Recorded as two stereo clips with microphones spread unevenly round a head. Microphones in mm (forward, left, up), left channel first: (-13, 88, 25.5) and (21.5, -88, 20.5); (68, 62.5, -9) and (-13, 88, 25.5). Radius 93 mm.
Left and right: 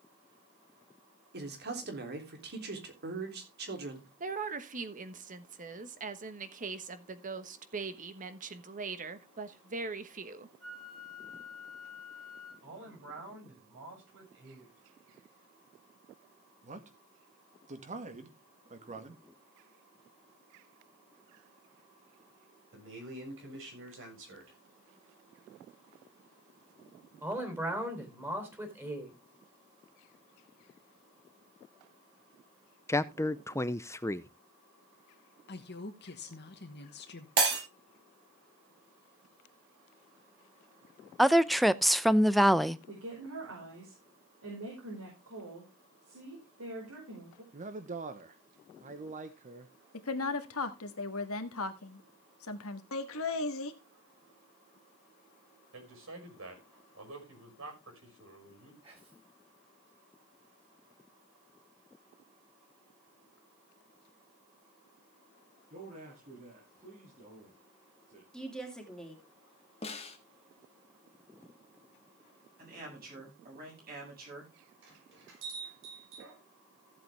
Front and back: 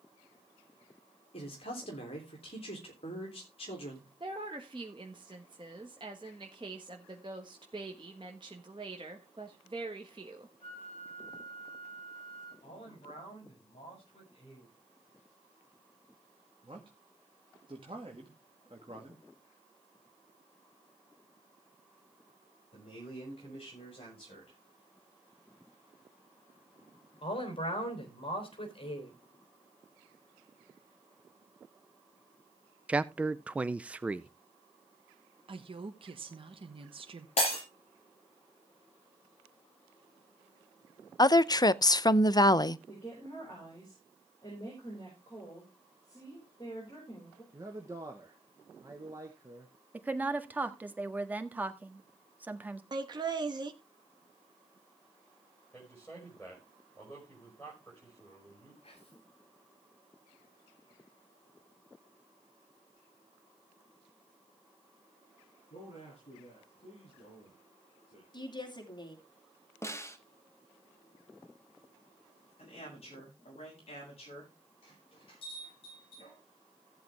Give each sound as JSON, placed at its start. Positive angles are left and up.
{"t": 1.3, "sound": "a man speaking", "azimuth_deg": -40, "distance_m": 3.5}
{"t": 4.2, "sound": "a woman speaking", "azimuth_deg": -130, "distance_m": 1.3}
{"t": 10.6, "sound": "a flute", "azimuth_deg": -65, "distance_m": 9.0}
{"t": 12.6, "sound": "a man speaking", "azimuth_deg": -50, "distance_m": 8.0}
{"t": 16.6, "sound": "a man speaking", "azimuth_deg": -130, "distance_m": 1.9}
{"t": 22.7, "sound": "a man speaking", "azimuth_deg": -60, "distance_m": 6.5}
{"t": 27.2, "sound": "a man speaking", "azimuth_deg": 0, "distance_m": 3.5}
{"t": 32.9, "sound": "a man speaking", "azimuth_deg": 45, "distance_m": 0.6}
{"t": 35.5, "sound": "a woman speaking", "azimuth_deg": 130, "distance_m": 1.3}
{"t": 37.4, "sound": "breaking glass", "azimuth_deg": -45, "distance_m": 5.5}
{"t": 41.2, "sound": "a woman speaking", "azimuth_deg": 10, "distance_m": 0.6}
{"t": 42.9, "sound": "a woman speaking", "azimuth_deg": -80, "distance_m": 5.0}
{"t": 47.5, "sound": "a man speaking", "azimuth_deg": -120, "distance_m": 1.1}
{"t": 49.9, "sound": "a woman speaking", "azimuth_deg": 90, "distance_m": 1.6}
{"t": 52.9, "sound": "laughter", "azimuth_deg": 120, "distance_m": 1.3}
{"t": 55.7, "sound": "a man speaking", "azimuth_deg": -95, "distance_m": 5.5}
{"t": 58.8, "sound": "whispering", "azimuth_deg": -15, "distance_m": 5.0}
{"t": 65.7, "sound": "a man speaking", "azimuth_deg": -20, "distance_m": 8.5}
{"t": 68.3, "sound": "a woman speaking", "azimuth_deg": 15, "distance_m": 2.5}
{"t": 69.8, "sound": "a snare drum", "azimuth_deg": 40, "distance_m": 1.6}
{"t": 72.6, "sound": "a man speaking", "azimuth_deg": -35, "distance_m": 8.5}
{"t": 74.8, "sound": "a bell", "azimuth_deg": -55, "distance_m": 6.0}